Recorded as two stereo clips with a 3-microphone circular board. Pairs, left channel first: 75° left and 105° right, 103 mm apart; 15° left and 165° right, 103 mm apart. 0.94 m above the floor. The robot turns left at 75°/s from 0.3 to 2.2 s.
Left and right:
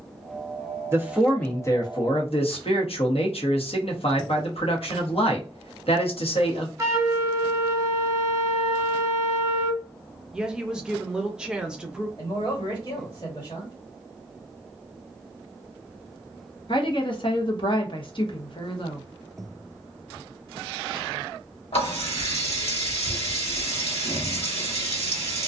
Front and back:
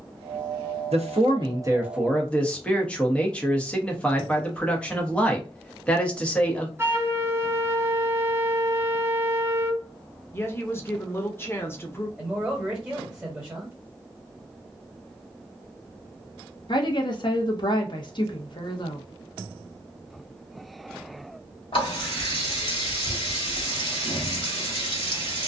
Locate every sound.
0.9 s a man speaking: 170° right, 0.9 m; by 6.7 s 95° left, 0.9 m
6.8 s a flute: 125° right, 0.7 m
10.3 s a woman speaking: 30° right, 0.7 m
12.2 s a man speaking: 120° left, 1.4 m
16.7 s a woman speaking: 50° left, 0.8 m
21.7 s a running tap: 50° left, 1.2 m